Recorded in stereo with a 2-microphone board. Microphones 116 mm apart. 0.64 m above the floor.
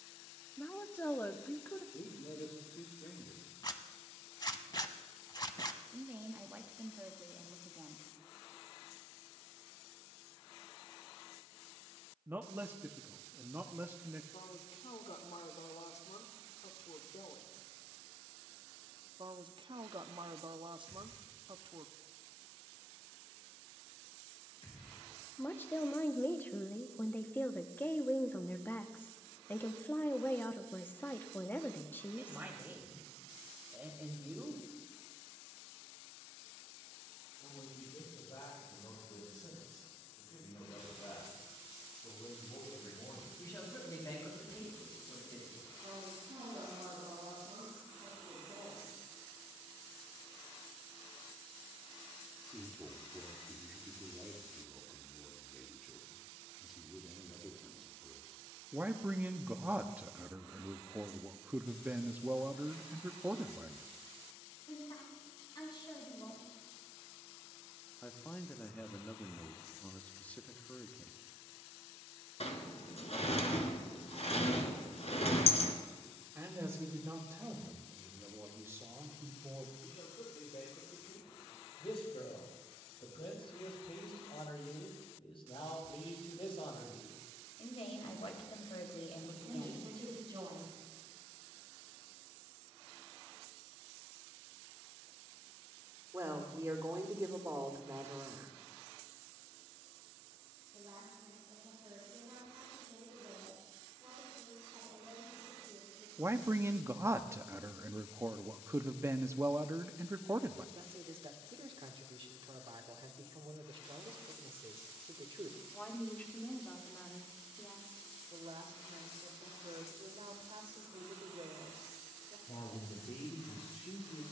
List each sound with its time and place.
0.6 s a woman speaking: 15° left (ahead or behind), 0.5 m; by 1.8 s 25° left (ahead or behind), 1.0 m
1.9 s a man speaking: 65° left (ahead or behind), 1.5 m
3.6 s a zipper: 35° left (ahead or behind), 0.7 m
5.9 s a woman speaking: 15° right (ahead or behind), 1.0 m
12.3 s a man speaking: 20° right (ahead or behind), 0.7 m
14.3 s a woman speaking: 65° left (ahead or behind), 1.6 m
19.2 s a woman speaking: 45° right (ahead or behind), 0.6 m
20.9 s a gunshot: 65° left (ahead or behind), 5.5 m
25.4 s a woman speaking: 15° left (ahead or behind), 0.8 m
32.1 s a man speaking: 15° right (ahead or behind), 2.5 m
37.4 s a man speaking: 65° left (ahead or behind), 7 m
43.4 s a man speaking: 30° left (ahead or behind), 6 m
45.8 s a woman speaking: 75° right (ahead or behind), 7.5 m
52.5 s a man speaking: centre (ahead or behind), 1.6 m
58.7 s a man speaking: 15° right (ahead or behind), 0.5 m
64.7 s a woman speaking: 40° left (ahead or behind), 5.5 m
68.0 s a man speaking: 15° left (ahead or behind), 0.7 m
72.4 s a sliding door: 65° left (ahead or behind), 1.3 m
76.3 s a man speaking: 20° right (ahead or behind), 2.5 m
79.8 s a man speaking: 70° left (ahead or behind), 3 m
81.8 s a man speaking: 55° left (ahead or behind), 4 m
87.6 s a woman speaking: 65° left (ahead or behind), 3 m
89.2 s a woman speaking: 40° right (ahead or behind), 5 m
96.1 s a woman speaking: 30° right (ahead or behind), 2.5 m
100.7 s a woman speaking: 40° right (ahead or behind), 6 m
106.2 s a man speaking: 25° right (ahead or behind), 0.5 m
110.8 s a man speaking: 50° right (ahead or behind), 1.4 m
115.7 s a woman speaking: 15° left (ahead or behind), 1.8 m
118.3 s a woman speaking: 65° right (ahead or behind), 3 m
122.5 s a man speaking: 65° left (ahead or behind), 2.5 m